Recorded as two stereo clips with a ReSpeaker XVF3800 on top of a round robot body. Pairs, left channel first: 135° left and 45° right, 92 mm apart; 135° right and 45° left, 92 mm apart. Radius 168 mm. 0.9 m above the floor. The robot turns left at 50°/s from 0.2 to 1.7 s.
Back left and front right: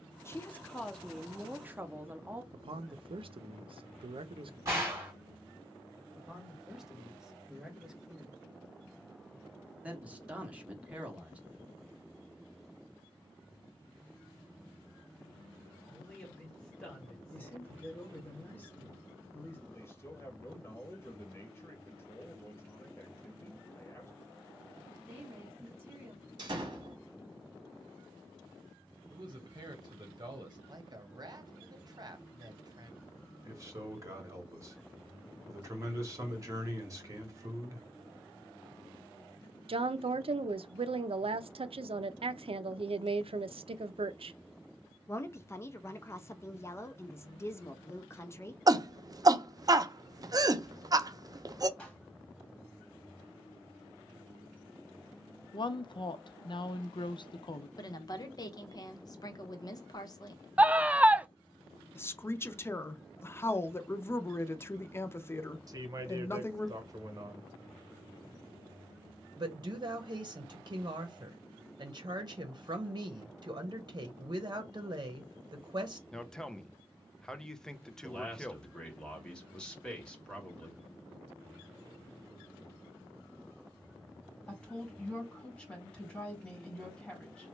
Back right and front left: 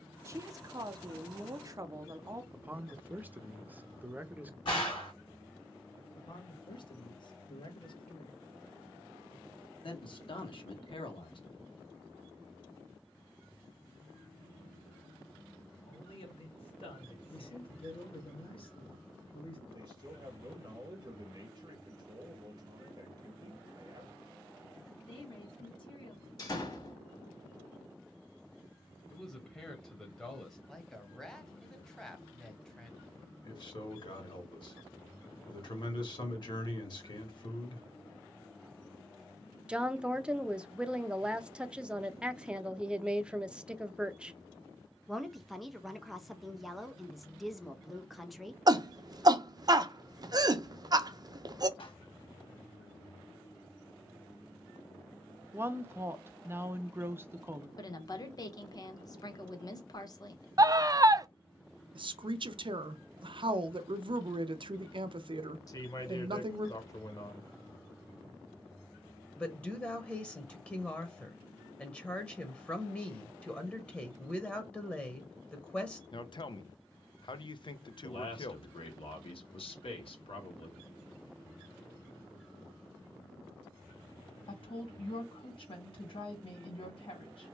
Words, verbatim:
She has caused me more trouble than all. Upon her first release, the record was Upon her first release, the record was clear. Then astonishment paralyzed her. Only a bit stunned. Listen, little with the mercy. They still have no knowledge of the nature and control of autonomic activity? I asked. They released material. It was apparent to the dullest. Like a rat in a trap, Ned Trent. If so, God help us. With a tremendous summit journey and scant food. John Thornton was whittling the last touches on an axe handle he had made from a stick of birch. Won't it be funny to run across something yellow in this dismal blue country? Uh, uh, uh, uh, uh, oh. One thought now engrossed the cook. Put in a buttered baking pan, sprinkle with minced parsley. Ah! A screech of terror, a howl that reverberated through the amphitheater. See, my dear, nothing the re- doctor went on. But do thou hasten to King Arthur, and charge him from me to undertake without delay the quest. Now tell me, how do you think the two the were last killed? Of the great lobbies was space, probably. I told your coachman to drive me in your carriage.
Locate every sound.
0.2 s a woman speaking: 90° left, 0.8 m; by 2.4 s 15° left, 0.8 m
2.5 s a man speaking: 25° right, 0.6 m
4.7 s a gunshot: 105° right, 1.1 m
6.1 s a man speaking: 130° right, 1.3 m
9.8 s a man speaking: 120° right, 1.4 m
15.9 s a man speaking: 150° right, 1.7 m
17.3 s a man speaking: 155° right, 1.8 m
19.7 s a man speaking: 85° left, 1.1 m
25.0 s a woman speaking: 110° right, 1.1 m
26.4 s a door slam: 85° right, 1.3 m
29.1 s a man speaking: 60° right, 1.2 m
30.7 s a man speaking: 55° right, 1.1 m
33.4 s a man speaking: 100° right, 1.5 m
39.7 s a woman speaking: 35° right, 0.5 m
45.1 s a woman speaking: 135° left, 0.8 m
48.7 s a shout: straight ahead, 0.6 m
51.8 s a pop: 150° right, 1.9 m
55.5 s a woman speaking: 110° left, 0.7 m
57.8 s a woman speaking: straight behind, 1.0 m
60.6 s a scream: 25° left, 0.5 m
62.0 s a woman speaking: 70° left, 0.6 m
65.7 s a man speaking: 90° right, 1.1 m
69.4 s a woman speaking: 65° right, 1.1 m
76.1 s a man speaking: 140° right, 0.7 m
78.0 s a man speaking: 145° right, 1.5 m
84.5 s a woman speaking: 150° right, 2.0 m